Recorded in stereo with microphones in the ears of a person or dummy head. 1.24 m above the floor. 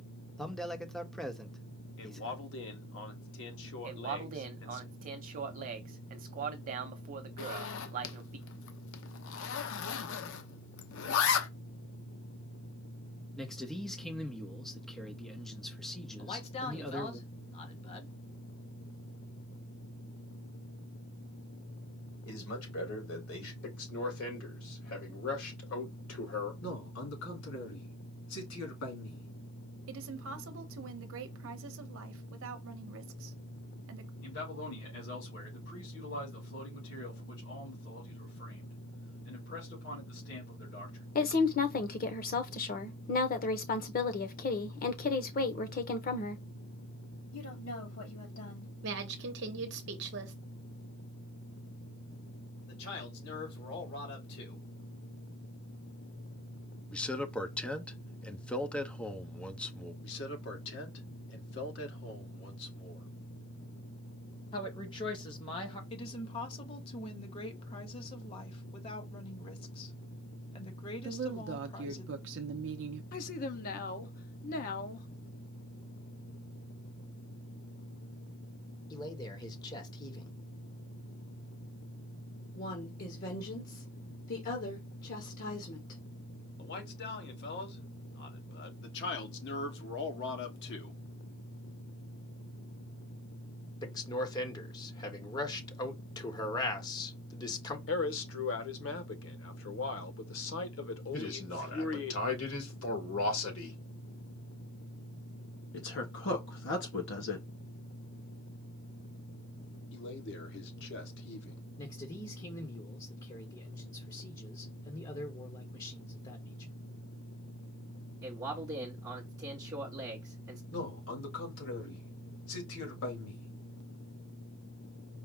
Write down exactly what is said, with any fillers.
Some delegates are present. It waddled in on its ten short it legs. It waddled in on its ten short legs and squatted down before the girl like a beast. Next to these came the mules that carried the engines for sieges. The lights down, you other... fellas. Nodded Bud. It is much better that they should... Ex-North Enders, having rushed out to her... No, on the contrary. Sit here by me. It is impossible to win the great prizes of life without running risks. And the... In Babylonia, as elsewhere, the priests utilized the floating material from which all mythologies were framed, and impressed upon it the stamp of their doctrine. It seemed nothing to get herself to shore, now that the responsibility of Kitty and Kitty's weight were taken from her. You don't know what you have done. Madge continued speechless. The child's nerves were all wrought up too. We set up our tent and felt at home once more. We set up our tent and felt at home once more. How it rejoices my heart. It is impossible to win the great prizes of life without running risks. And the greatest the of all prizes... The little dog-eared books in the meeting. I see them now. Now. He lay there, his chest heaving. One is vengeance, the other chastisement. A white stallion, fellows. Nodded Bud. The child's nerves were all wrought up too. Six North Enders, having rushed out to harass the discomfort. Eris drew out his map again after a while, but the sight of it only It is not appetite, it is ferocity. It's her cook, that's what does it. He lay there, his chest heaving. Next to these came the mules that carried the engines for sieges, and the other warlike machines of that nature. It waddled in on its ten short legs and... No, on the contrary. Sit here by me.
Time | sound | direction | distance
0.4 | a man speaking | 5° left (ahead or behind) | 0.9 m
2.0 | a man speaking | 80° left | 1.4 m
3.8 | a man speaking | 50° right (ahead or behind) | 0.7 m
7.4 | a zipper | 75° left (ahead or behind) | 0.7 m
13.3 | a man speaking | 5° left (ahead or behind) | 0.7 m
16.2 | a man speaking | 40° left (ahead or behind) | 1.4 m
22.2 | a man speaking | 80° left | 3.5 m
23.6 | a man speaking | 85° left | 3 m
26.6 | a man speaking | 75° left (ahead or behind) | 2 m
29.9 | a woman speaking | 75° right (ahead or behind) | 0.8 m
34.2 | a man speaking | 70° left (ahead or behind) | 2.5 m
41.1 | a woman speaking | 40° left (ahead or behind) | 0.7 m
47.3 | a woman speaking | 75° left (ahead or behind) | 3.5 m
48.8 | a woman speaking | 60° right (ahead or behind) | 0.9 m
52.7 | a man speaking | 65° left (ahead or behind) | 1.7 m
56.9 | a man speaking | 5° left (ahead or behind) | 0.6 m
60.0 | a man speaking | 60° left (ahead or behind) | 1.4 m
64.5 | a woman speaking | 30° left (ahead or behind) | 0.7 m
65.9 | a woman speaking | 35° left (ahead or behind) | 1.1 m
71.0 | a woman speaking | 70° right (ahead or behind) | 0.5 m
73.1 | a woman speaking | 55° left (ahead or behind) | 1.0 m
78.9 | a man speaking | 25° left (ahead or behind) | 1.1 m
82.5 | a woman speaking | 50° left (ahead or behind) | 1.2 m
86.6 | a man speaking | 65° left (ahead or behind) | 1.5 m
88.8 | a man speaking | 75° left (ahead or behind) | 1.3 m
93.8 | a man speaking | 25° left (ahead or behind) | 1.0 m
97.9 | a man speaking | 65° left (ahead or behind) | 0.9 m
101.1 | a man speaking | 85° left | 2.5 m
105.7 | a woman speaking | 65° left (ahead or behind) | 2 m
109.9 | a man speaking | 70° left (ahead or behind) | 1.5 m
111.8 | a man speaking | 30° left (ahead or behind) | 0.9 m
118.2 | a man speaking | 15° right (ahead or behind) | 0.8 m
120.7 | a man speaking | 85° left | 1.9 m